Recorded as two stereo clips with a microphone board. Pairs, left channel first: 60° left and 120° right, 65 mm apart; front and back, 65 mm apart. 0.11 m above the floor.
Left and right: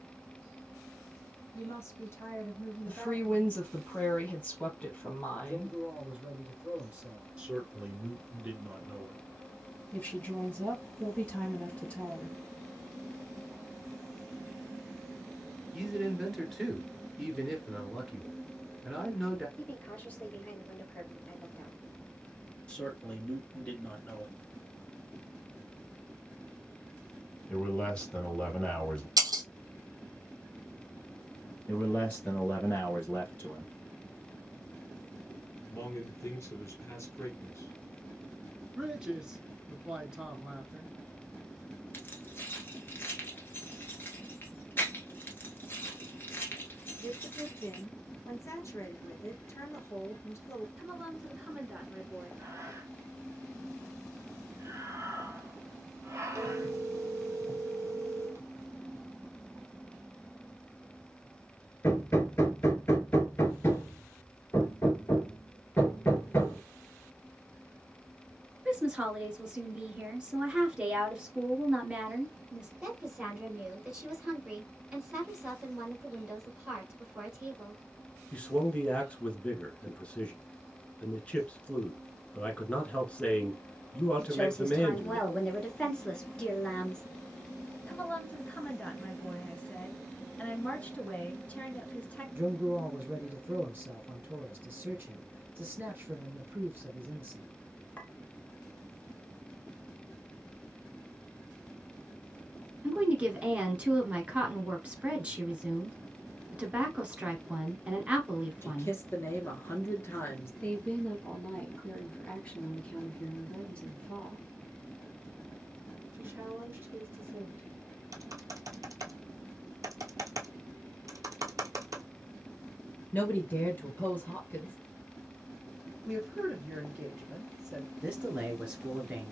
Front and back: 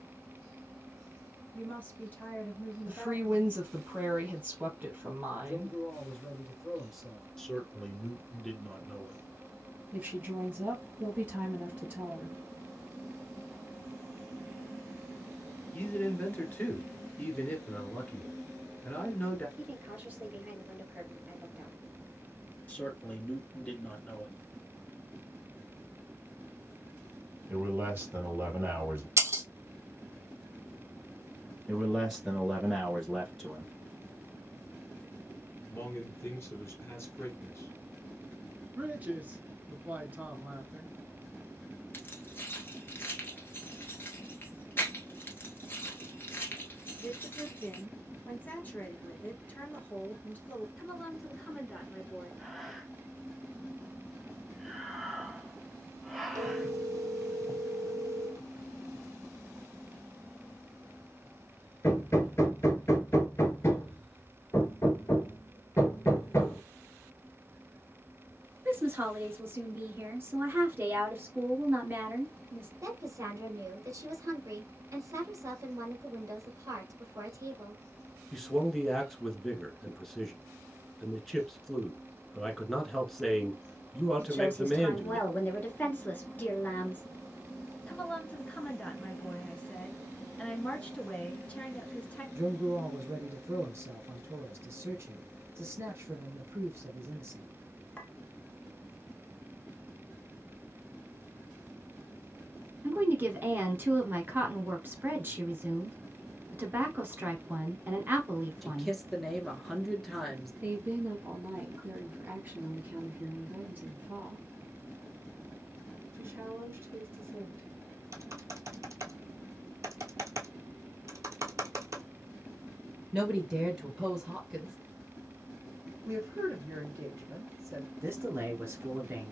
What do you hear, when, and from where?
1.5 s a woman speaking: 55° left, 1.8 m; by 3.6 s 15° right, 1.4 m
2.9 s a woman speaking: 125° left, 2.5 m
5.5 s a man speaking: 90° right, 1.4 m
7.4 s a man speaking: 70° right, 1.1 m
9.9 s a woman speaking: 125° left, 2.5 m
15.7 s a man speaking: 25° right, 1.4 m
19.6 s a woman speaking: 120° left, 2.5 m
22.7 s a man speaking: 15° left, 1.4 m
27.5 s a man speaking: 130° left, 2.5 m
29.2 s breaking glass: 135° right, 0.7 m
31.7 s a man speaking: 100° left, 1.3 m
35.7 s a man speaking: 30° left, 2 m
38.8 s a man speaking: 175° left, 1.1 m
41.9 s keys jangling: 30° left, 1.1 m
47.0 s a woman speaking: 50° left, 1.7 m
50.8 s a woman speaking: 90° right, 1.3 m
52.4 s breathing: 90° right, 1.0 m
56.4 s a phone ringing: 160° right, 1.5 m
61.8 s hammering: 25° left, 1.3 m
68.7 s a woman speaking: 175° left, 1.5 m
72.8 s a woman speaking: 165° left, 2 m
78.3 s a man speaking: 75° left, 1.1 m
84.2 s a woman speaking: straight ahead, 1.6 m
87.9 s a woman speaking: 30° left, 1.1 m
92.3 s a man speaking: 165° right, 1.9 m
98.0 s a clink: 40° left, 1.0 m
102.8 s a woman speaking: 175° right, 1.3 m
108.6 s a man speaking: 85° left, 1.4 m
110.6 s a woman speaking: 125° left, 1.9 m
116.1 s a woman speaking: 155° right, 1.3 m
118.1 s typing on a keyboard: 145° right, 0.7 m
123.1 s a woman speaking: 105° left, 2 m
126.0 s a woman speaking: 155° left, 2.0 m
128.0 s a man speaking: 175° left, 1.3 m